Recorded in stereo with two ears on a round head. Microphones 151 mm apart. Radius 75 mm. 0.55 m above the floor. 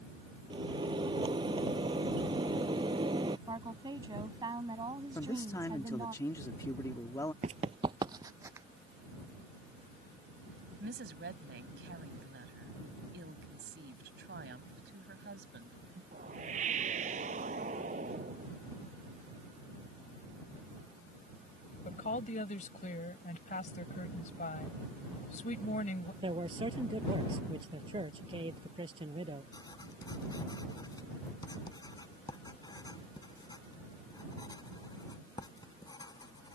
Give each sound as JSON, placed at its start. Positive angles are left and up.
{"t": 0.5, "sound": "a microwave", "side_deg": -30}
{"t": 3.5, "sound": "a woman speaking", "side_deg": -25}
{"t": 5.2, "sound": "a man speaking", "side_deg": 20}
{"t": 7.4, "sound": "running footsteps", "side_deg": -45}
{"t": 10.8, "sound": "a woman speaking", "side_deg": -75}
{"t": 16.1, "sound": "a whoosh", "side_deg": -50}
{"t": 21.9, "sound": "a woman speaking", "side_deg": 50}
{"t": 26.2, "sound": "a man speaking", "side_deg": -30}
{"t": 29.5, "sound": "writing", "side_deg": 25}